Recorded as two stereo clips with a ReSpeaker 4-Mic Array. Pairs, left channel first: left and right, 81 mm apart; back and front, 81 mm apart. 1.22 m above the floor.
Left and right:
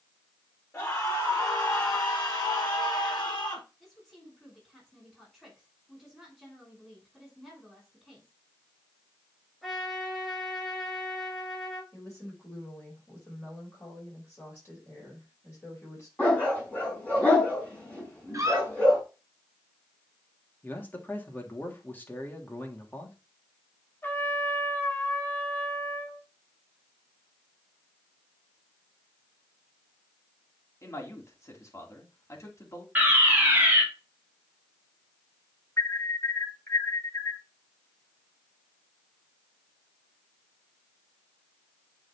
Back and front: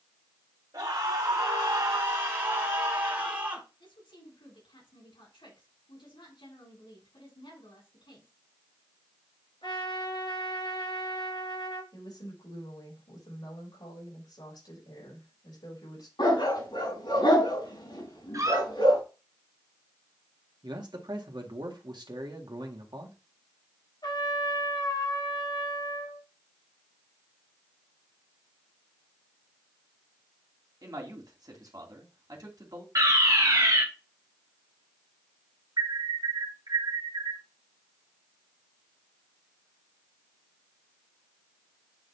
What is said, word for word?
Ah! This would seem to prove that cats may be taught tricks, which is not generally believed, but is nevertheless the case. He listened gloomily, with a melancholy and exhausted air, as though he would... You asked the price of a dwarf wisteria growing in a pot? In my youth, said his father, I took to the...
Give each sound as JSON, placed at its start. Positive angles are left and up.
{"t": 0.7, "sound": "a scream", "azimuth_deg": 35, "distance_m": 2.5}
{"t": 3.8, "sound": "a woman speaking", "azimuth_deg": 180, "distance_m": 6.0}
{"t": 9.6, "sound": "a trumpet", "azimuth_deg": 180, "distance_m": 6.0}
{"t": 11.9, "sound": "a woman speaking", "azimuth_deg": 155, "distance_m": 5.5}
{"t": 16.2, "sound": "a dog barking", "azimuth_deg": 165, "distance_m": 4.5}
{"t": 18.3, "sound": "a squeak", "azimuth_deg": -40, "distance_m": 2.5}
{"t": 20.6, "sound": "a man speaking", "azimuth_deg": 25, "distance_m": 1.9}
{"t": 24.0, "sound": "a trumpet", "azimuth_deg": 155, "distance_m": 1.7}
{"t": 30.8, "sound": "a man speaking", "azimuth_deg": 40, "distance_m": 2.5}
{"t": 33.0, "sound": "a fire alarm", "azimuth_deg": -25, "distance_m": 1.9}
{"t": 35.8, "sound": "an alarm", "azimuth_deg": 35, "distance_m": 2.0}